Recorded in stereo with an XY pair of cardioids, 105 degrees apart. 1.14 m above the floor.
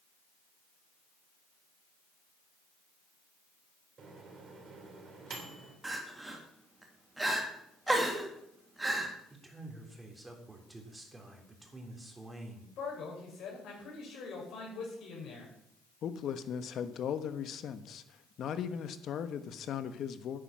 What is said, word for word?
Upward to the sky, between the swaying. Fargo, he said, I'm pretty sure you'll find whiskey in there. Hopelessness had dulled every sense. Not even a start at the sound of his voice.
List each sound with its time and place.
4.0 s a microwave: 50° right, 3.5 m
5.8 s crying: 15° right, 2.5 m
9.3 s a man speaking: 20° right, 3.5 m
12.8 s a man speaking: 70° left, 5 m
16.0 s a man speaking: 60° left, 1.1 m